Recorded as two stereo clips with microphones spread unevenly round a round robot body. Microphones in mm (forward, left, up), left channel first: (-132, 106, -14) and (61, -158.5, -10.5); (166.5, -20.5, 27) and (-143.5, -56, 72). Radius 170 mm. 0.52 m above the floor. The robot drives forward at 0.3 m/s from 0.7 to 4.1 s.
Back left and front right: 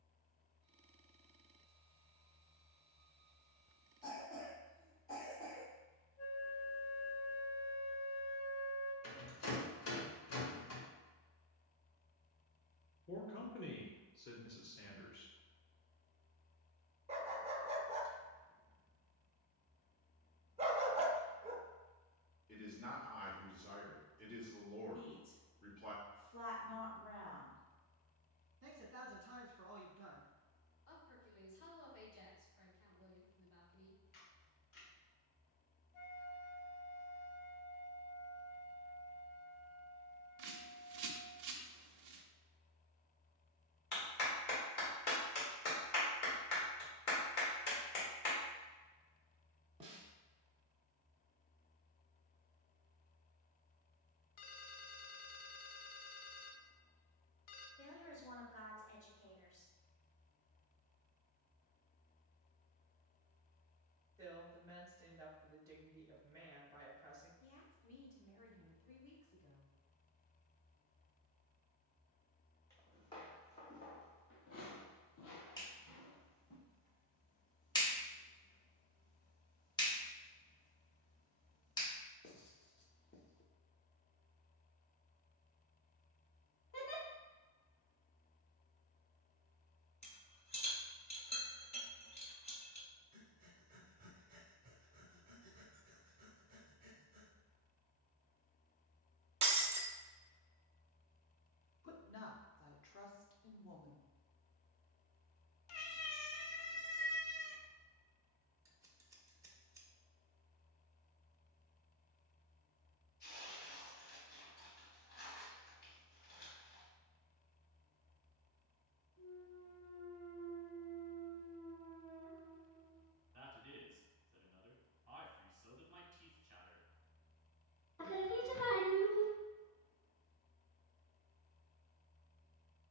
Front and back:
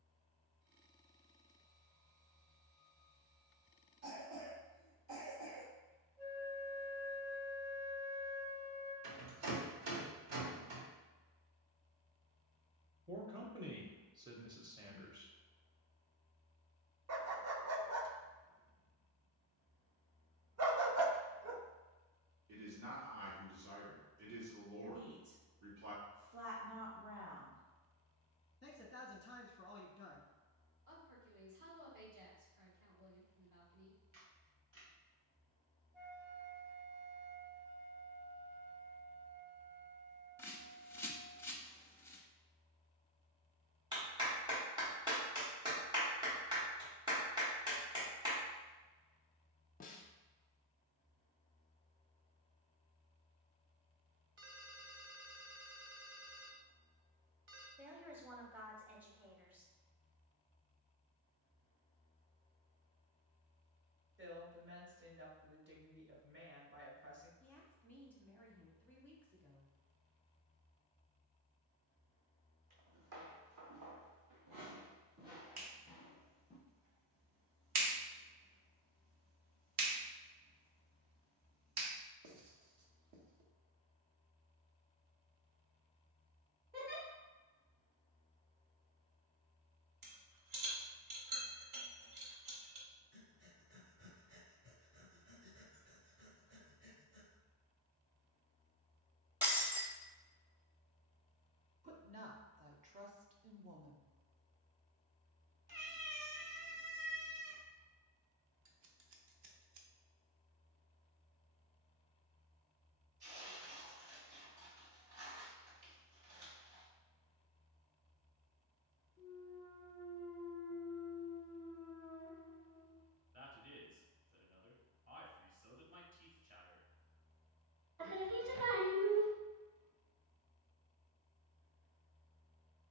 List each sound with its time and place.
4.0 s a cough: 165° right, 1.3 m
6.2 s a flute: 95° left, 1.4 m
9.0 s a rattle: 170° left, 1.0 m
13.1 s a man speaking: 105° left, 0.8 m
17.1 s a dog barking: 125° right, 0.5 m
22.5 s a man speaking: straight behind, 1.7 m
24.9 s a woman speaking: 150° left, 1.0 m
28.6 s a man speaking: 35° right, 0.8 m
30.9 s a woman speaking: 155° left, 1.5 m
34.1 s a camera shutter: 135° left, 1.1 m
35.9 s a flute: 110° left, 0.7 m
40.4 s a bird: 70° right, 0.6 m
43.9 s a clap: 105° left, 1.5 m
49.8 s a snare drum: 5° left, 0.5 m
54.4 s a ringtone: 130° left, 0.5 m
57.8 s a woman speaking: 90° left, 0.8 m
64.2 s a woman speaking: 130° right, 1.4 m
67.4 s a woman speaking: 75° left, 0.8 m
72.7 s footsteps: 155° right, 1.6 m; by 76.6 s 80° left, 1.3 m
75.6 s a clap: 160° right, 0.9 m
82.2 s writing: 175° left, 0.9 m
86.7 s a giggle: 120° left, 1.1 m
90.0 s a rattle: 160° right, 1.6 m
93.1 s breathing: 115° right, 1.0 m
99.4 s breaking glass: 100° right, 0.7 m
101.8 s a woman speaking: 120° left, 0.7 m
105.7 s a cat meowing: 125° left, 0.6 m
108.7 s scissors: 135° right, 0.7 m
113.2 s tearing paper: 175° right, 1.9 m
119.2 s a clunk: 70° left, 0.9 m
123.3 s a man speaking: 110° right, 1.4 m
128.0 s singing: 155° right, 0.7 m